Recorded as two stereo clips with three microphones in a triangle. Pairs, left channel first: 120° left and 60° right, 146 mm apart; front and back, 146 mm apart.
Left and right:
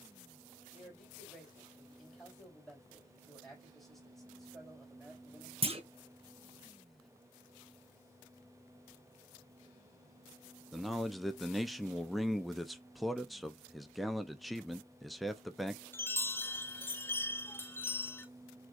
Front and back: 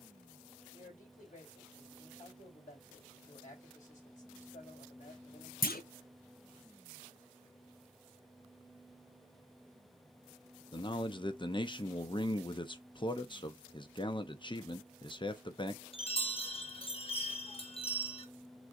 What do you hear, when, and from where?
0.7 s a man speaking: 30° left, 3 m
5.6 s a clunk: 10° right, 0.6 m
10.7 s a man speaking: 30° left, 0.5 m
15.9 s a chime: 45° left, 0.7 m